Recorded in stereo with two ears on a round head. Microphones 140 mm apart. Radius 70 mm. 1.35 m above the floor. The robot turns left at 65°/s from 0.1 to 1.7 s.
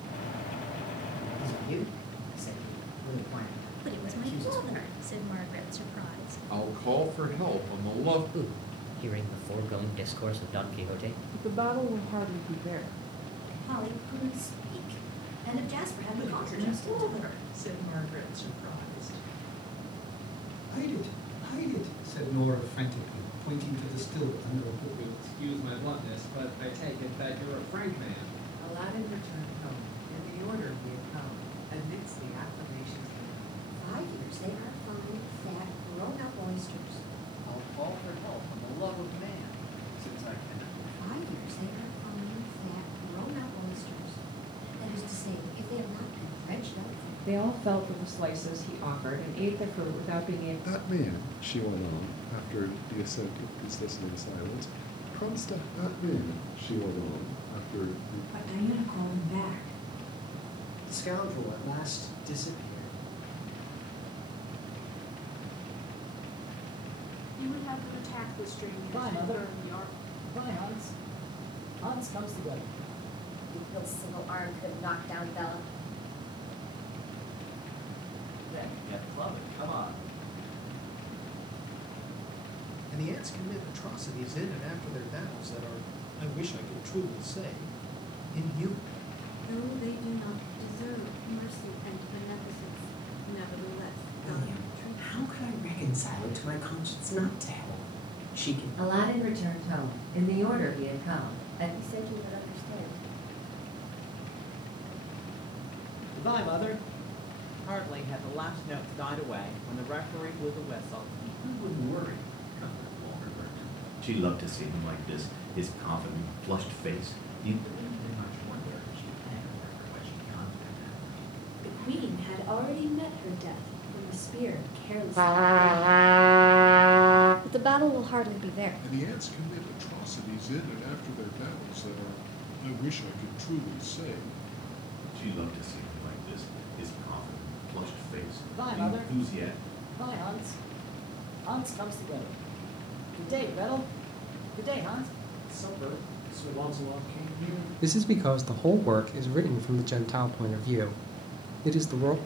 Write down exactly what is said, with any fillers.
Was it you? I said, really quiet. But it was my father, said Margaret, surprised. I'll call for help on the love... Ooh. Hearing the foregone discourse of Don Quixote. But the battle will hardly be fair. Polly couldn't speak. And if Jasper hadn't conquered her father, said Margaret, surprised. Hide it, hide it, said Nora frantically, pointing to the still under a book. You'll excuse my bluntness, but I take it that you're a frank man. Aladdin returned home, in the order he had come, amidst the acclamations of the Five years they are fine, fat, grown-up oysters. I'll call for help on the love of man, since I cannot. Five years they are fine, fat, grown-up oysters. That is to say, if they have not been dredged up. They all fell from the slices he offered and ate their food without being able to... That man, she went on, after the assent of his listening silence, promised to... That man, she went on, after... But Diana called him back. The scoundrel at last disappeared. You would have them attack the strangers. Fine, Mother. Fine, Hans. Hans comes together. No single arm could knock down Bella. Then get clubbing, come on. And the ants commit atrocities in and after their battles that are, I wish I could truly say, inhuman. Though they do not deserve mercy and beneficence, nevertheless, William, how could I reconcile it to my conscience not to help? She can. Aladdin returned home, in the order he had come, and he said he would understand. Goodbye, Mother. Hardly had the last notes died away when the referee blew the whistle. You wouldn't worry, comforted Walter Burton. She loved to see him like this, his confident, flushed face. You very much wonder if she had remembered what she conquered that night. The Queen had already met her death from a spear carelessly. But the battle will hardly be there. And the ants commit atrocities in and after their battles that are, I wish I could truly say. She loved to see him like this, his confident, flushed face. Bye, Mother. Enthusiasm. Bye, Hans. Hans comes together. Good day, Gretel. Good day, Hans. Supper. Sir Lancelot came here. This is because the whole work is written from the Gentile point of view. It is the work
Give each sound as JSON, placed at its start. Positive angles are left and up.
{"t": 1.4, "sound": "a man speaking", "side_deg": 70, "distance_m": 2.5}
{"t": 3.9, "sound": "a woman speaking", "side_deg": -70, "distance_m": 0.7}
{"t": 6.5, "sound": "a man speaking", "side_deg": -70, "distance_m": 1.4}
{"t": 8.3, "sound": "a man speaking", "side_deg": -45, "distance_m": 1.0}
{"t": 11.3, "sound": "a woman speaking", "side_deg": -35, "distance_m": 0.7}
{"t": 13.4, "sound": "a woman speaking", "side_deg": -55, "distance_m": 2.5}
{"t": 16.2, "sound": "a woman speaking", "side_deg": -80, "distance_m": 4.0}
{"t": 20.7, "sound": "a man speaking", "side_deg": 75, "distance_m": 2.5}
{"t": 25.0, "sound": "a man speaking", "side_deg": -55, "distance_m": 1.3}
{"t": 28.6, "sound": "a woman speaking", "side_deg": -85, "distance_m": 3.0}
{"t": 33.6, "sound": "a woman speaking", "side_deg": -90, "distance_m": 4.5}
{"t": 37.5, "sound": "a man speaking", "side_deg": 45, "distance_m": 1.1}
{"t": 40.7, "sound": "a woman speaking", "side_deg": -90, "distance_m": 4.0}
{"t": 47.3, "sound": "a woman speaking", "side_deg": -50, "distance_m": 1.1}
{"t": 50.6, "sound": "a man speaking", "side_deg": 50, "distance_m": 0.8}
{"t": 55.7, "sound": "a man speaking", "side_deg": 50, "distance_m": 2.0}
{"t": 58.3, "sound": "a woman speaking", "side_deg": -70, "distance_m": 4.0}
{"t": 60.9, "sound": "a man speaking", "side_deg": 55, "distance_m": 2.0}
{"t": 67.4, "sound": "a woman speaking", "side_deg": 20, "distance_m": 1.0}
{"t": 68.9, "sound": "a man speaking", "side_deg": -25, "distance_m": 1.3}
{"t": 73.7, "sound": "a woman speaking", "side_deg": 15, "distance_m": 1.9}
{"t": 78.5, "sound": "a man speaking", "side_deg": -45, "distance_m": 2.5}
{"t": 82.9, "sound": "a man speaking", "side_deg": -5, "distance_m": 1.3}
{"t": 89.5, "sound": "a woman speaking", "side_deg": 80, "distance_m": 1.8}
{"t": 94.2, "sound": "a woman speaking", "side_deg": 15, "distance_m": 2.0}
{"t": 98.8, "sound": "a woman speaking", "side_deg": -75, "distance_m": 1.6}
{"t": 101.8, "sound": "a woman speaking", "side_deg": -50, "distance_m": 1.6}
{"t": 106.2, "sound": "a man speaking", "side_deg": 85, "distance_m": 1.7}
{"t": 107.7, "sound": "a woman speaking", "side_deg": 0, "distance_m": 0.8}
{"t": 111.4, "sound": "a man speaking", "side_deg": -75, "distance_m": 4.0}
{"t": 114.0, "sound": "a man speaking", "side_deg": -55, "distance_m": 1.2}
{"t": 117.6, "sound": "a man speaking", "side_deg": -75, "distance_m": 5.0}
{"t": 121.6, "sound": "a woman speaking", "side_deg": -40, "distance_m": 2.0}
{"t": 125.2, "sound": "a trumpet", "side_deg": -30, "distance_m": 0.6}
{"t": 127.5, "sound": "a woman speaking", "side_deg": -30, "distance_m": 0.6}
{"t": 128.8, "sound": "a man speaking", "side_deg": 40, "distance_m": 0.9}
{"t": 135.2, "sound": "a man speaking", "side_deg": -60, "distance_m": 3.0}
{"t": 138.5, "sound": "a man speaking", "side_deg": -30, "distance_m": 1.8}
{"t": 145.4, "sound": "a man speaking", "side_deg": -70, "distance_m": 1.8}
{"t": 147.8, "sound": "a man speaking", "side_deg": -25, "distance_m": 0.8}